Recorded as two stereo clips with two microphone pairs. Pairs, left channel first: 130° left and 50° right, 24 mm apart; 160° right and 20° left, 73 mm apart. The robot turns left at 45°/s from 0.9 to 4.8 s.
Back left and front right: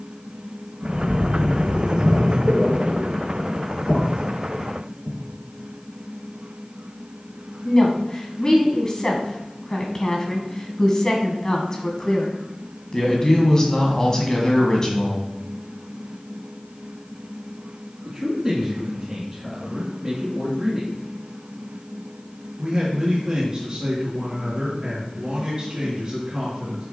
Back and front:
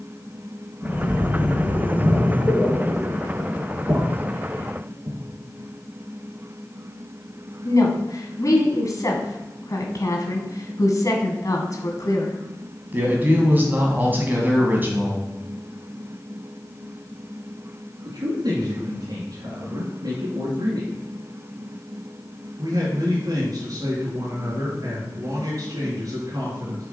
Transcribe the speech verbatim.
No, read it yourself, cried Catherine, whose second thoughts were clearer. The idea was not altogether original. The true things you contained, however, make it worth reading. We had many things to say to one another and long exchanges of confidence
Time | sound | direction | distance
0.8 | a splash | 145° right | 2 m
7.7 | a woman speaking | 175° right | 1.9 m
12.9 | a man speaking | 75° left | 2.5 m
18.1 | a man speaking | 25° left | 2.5 m
22.6 | a man speaking | 5° left | 3 m